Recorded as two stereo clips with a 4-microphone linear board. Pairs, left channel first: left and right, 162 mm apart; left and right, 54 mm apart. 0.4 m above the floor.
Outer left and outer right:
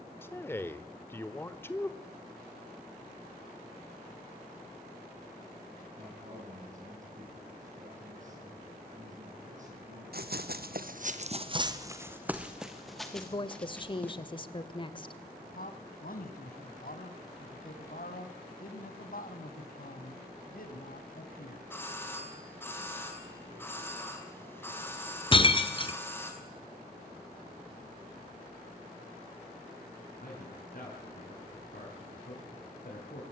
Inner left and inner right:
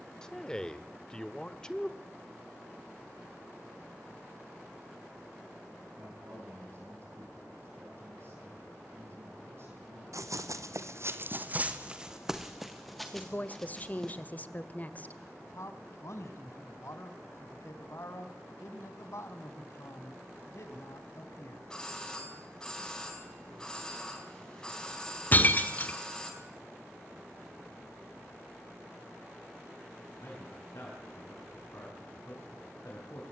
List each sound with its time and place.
0.2 s a man speaking: 15° left (ahead or behind), 1.3 m
6.0 s a man speaking: 50° right (ahead or behind), 9.5 m
10.1 s running footsteps: 75° right (ahead or behind), 1.6 m; by 14.1 s 10° left (ahead or behind), 4 m
13.1 s a woman speaking: 30° left (ahead or behind), 1.5 m
15.6 s a man speaking: 60° left (ahead or behind), 3 m
21.7 s a doorbell: 15° left (ahead or behind), 4.5 m
25.3 s breaking glass: 30° left (ahead or behind), 1.4 m
30.2 s a man speaking: 65° left (ahead or behind), 5.5 m